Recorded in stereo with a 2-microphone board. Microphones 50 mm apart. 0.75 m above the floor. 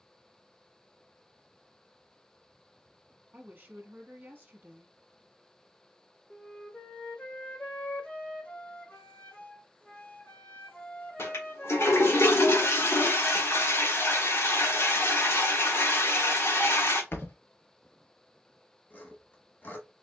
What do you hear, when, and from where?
3.3 s a woman speaking: 40° right (ahead or behind), 1.4 m
6.3 s a flute: 30° left (ahead or behind), 1.0 m
11.2 s a toilet flushing: 65° left (ahead or behind), 1.7 m
17.1 s a thud: 55° left (ahead or behind), 1.2 m
18.9 s sawing: 40° left (ahead or behind), 1.3 m